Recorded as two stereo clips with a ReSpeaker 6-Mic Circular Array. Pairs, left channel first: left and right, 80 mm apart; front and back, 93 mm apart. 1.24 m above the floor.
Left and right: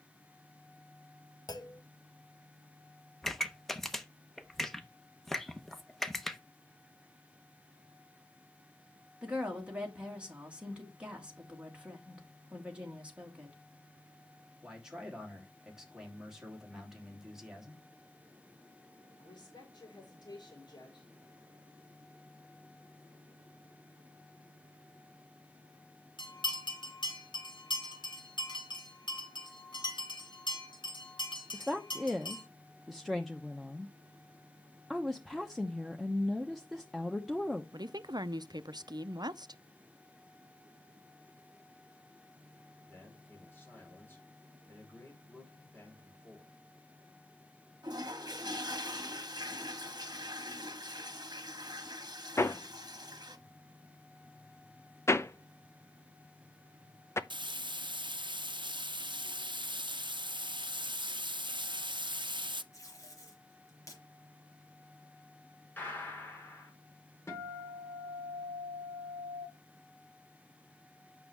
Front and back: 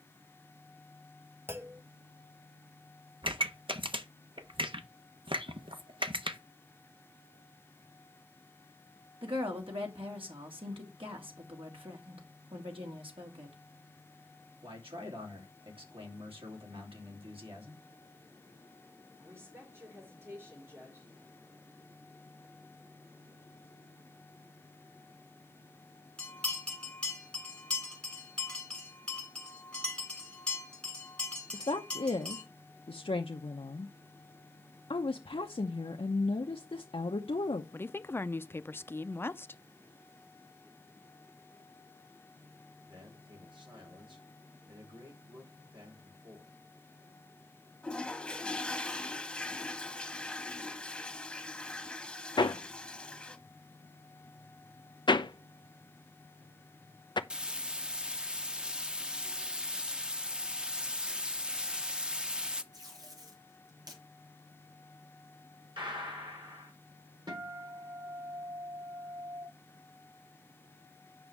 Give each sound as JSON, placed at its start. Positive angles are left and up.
{"t": 1.5, "sound": "a clunk", "azimuth_deg": 115, "distance_m": 0.8}
{"t": 3.2, "sound": "a pop", "azimuth_deg": 175, "distance_m": 0.8}
{"t": 9.2, "sound": "a woman speaking", "azimuth_deg": -165, "distance_m": 1.9}
{"t": 14.6, "sound": "a man speaking", "azimuth_deg": -175, "distance_m": 3.0}
{"t": 19.2, "sound": "a woman speaking", "azimuth_deg": 120, "distance_m": 4.5}
{"t": 26.2, "sound": "a bell", "azimuth_deg": 80, "distance_m": 3.0}
{"t": 31.5, "sound": "a woman speaking", "azimuth_deg": 0, "distance_m": 0.8}
{"t": 37.7, "sound": "a woman speaking", "azimuth_deg": -65, "distance_m": 0.5}
{"t": 42.9, "sound": "a man speaking", "azimuth_deg": 155, "distance_m": 4.0}
{"t": 47.8, "sound": "a toilet flushing", "azimuth_deg": -80, "distance_m": 1.0}
{"t": 52.4, "sound": "hammering", "azimuth_deg": 35, "distance_m": 0.6}
{"t": 57.3, "sound": "frying", "azimuth_deg": -100, "distance_m": 0.6}
{"t": 62.7, "sound": "tape being pulled", "azimuth_deg": 140, "distance_m": 4.5}
{"t": 65.8, "sound": "a gunshot", "azimuth_deg": 155, "distance_m": 4.0}
{"t": 67.3, "sound": "a guitar", "azimuth_deg": 145, "distance_m": 3.5}